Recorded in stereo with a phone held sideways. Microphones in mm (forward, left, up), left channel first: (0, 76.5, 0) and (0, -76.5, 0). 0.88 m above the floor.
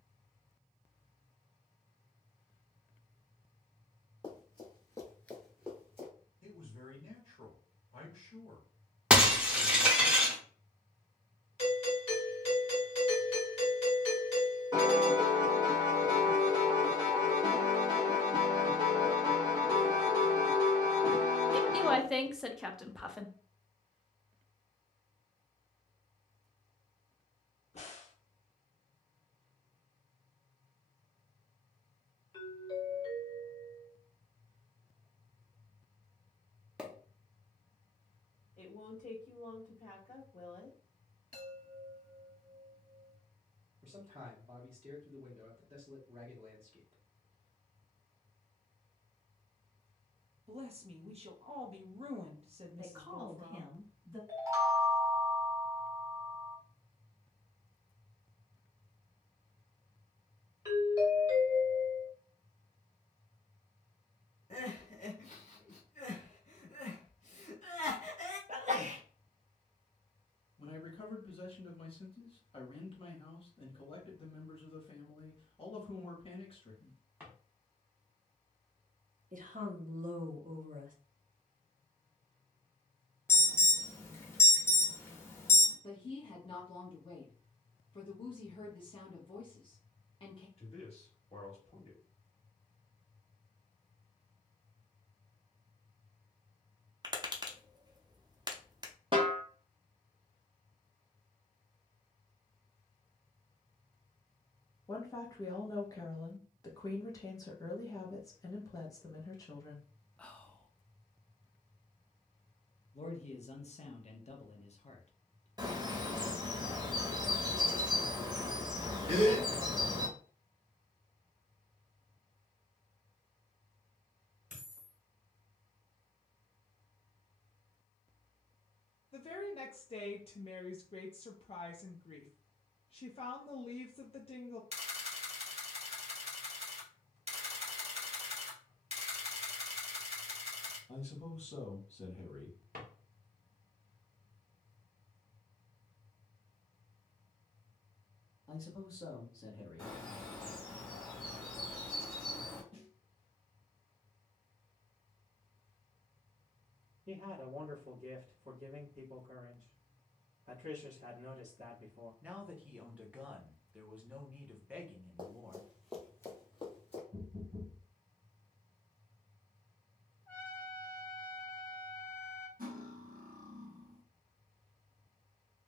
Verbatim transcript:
It was very natural, I'm sure. You, I think, said Captain Puffin. It won't take you long to pack up, will it? For some time, Bobby stared through the window at the desolate, ragged landscape. Bless me, we shall all be ruined, said Missus They called Bullfrog. him the... Possession of my senses, I ran to my house and collected the members of the family, all of whom were panic-stricken. It hung low over us. But he had not long to wait, for the woozy heard the sound of voices, and came to this whilst pointed. One fact we all know, Carolyn, the Queen retains her early habits and implants them in her children. Oh. Lord, he is unsound and double in his heart. The very next day, to Mary's great surprise and grief, she found the leaves of the dingle. I suppose so, said Harry. I suppose so, said Harry. He had a wonderful gift for giving people courage. Patricius had noticed that before. Now that he owned a gun, there was no need of begging anymore.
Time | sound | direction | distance
4.2 | running footsteps | 35° left (ahead or behind) | 1.5 m
6.4 | a man speaking | 60° left (ahead or behind) | 1.5 m
9.1 | breaking glass | 5° right (ahead or behind) | 0.8 m
11.6 | a doorbell | 40° left (ahead or behind) | 1.5 m
14.7 | a piano | 30° right (ahead or behind) | 1.2 m
21.5 | a woman speaking | 5° right (ahead or behind) | 0.5 m
27.7 | a crack | 50° left (ahead or behind) | 0.9 m
32.3 | a doorbell | 30° left (ahead or behind) | 0.8 m
36.8 | a pop | 5° right (ahead or behind) | 0.5 m
38.6 | a woman speaking | 60° left (ahead or behind) | 1.4 m
41.3 | a chime | 75° right (ahead or behind) | 1.7 m
43.8 | a man speaking | 40° right (ahead or behind) | 1.2 m
50.5 | a woman speaking | 45° right (ahead or behind) | 0.8 m
52.8 | a woman speaking | 25° right (ahead or behind) | 1.8 m
54.3 | a chime | 20° right (ahead or behind) | 0.6 m
60.6 | a doorbell | 25° right (ahead or behind) | 1.4 m
64.5 | crying | 55° left (ahead or behind) | 1.0 m
68.5 | a sneeze | 55° right (ahead or behind) | 0.8 m
70.6 | a man speaking | 40° left (ahead or behind) | 1.1 m
77.2 | a drawer | 15° right (ahead or behind) | 1.1 m
79.3 | a woman speaking | 65° right (ahead or behind) | 0.8 m
83.3 | an alarm | 15° left (ahead or behind) | 0.7 m
85.8 | a woman speaking | 35° left (ahead or behind) | 1.0 m
90.6 | a man speaking | 40° left (ahead or behind) | 1.5 m
97.0 | tapping | 30° right (ahead or behind) | 0.5 m
99.1 | a snare drum | 35° right (ahead or behind) | 0.9 m
104.9 | a woman speaking | 25° left (ahead or behind) | 0.7 m
110.2 | whispering | 10° left (ahead or behind) | 0.6 m
112.9 | a man speaking | 50° left (ahead or behind) | 0.8 m
115.6 | a bird | 30° right (ahead or behind) | 0.6 m
119.1 | a gasp | 50° right (ahead or behind) | 0.8 m
124.5 | a dropped coin | 70° right (ahead or behind) | 1.2 m
129.1 | a woman speaking | 40° left (ahead or behind) | 0.5 m
134.7 | a camera shutter | 45° right (ahead or behind) | 1.0 m
140.9 | a man speaking | 50° left (ahead or behind) | 1.1 m
142.7 | a drawer | 85° right | 1.0 m
148.5 | a man speaking | 25° left (ahead or behind) | 1.0 m
149.8 | a bird | 30° left (ahead or behind) | 1.8 m
152.7 | a snare drum | 40° right (ahead or behind) | 1.3 m
157.1 | a man speaking | 55° right (ahead or behind) | 1.2 m
162.2 | a man speaking | 10° right (ahead or behind) | 0.8 m
165.2 | running footsteps | 30° right (ahead or behind) | 1.1 m
167.1 | knocking | 85° right | 1.5 m
170.3 | a trumpet | 15° left (ahead or behind) | 0.8 m
172.6 | cutlery clinking | 75° right (ahead or behind) | 0.6 m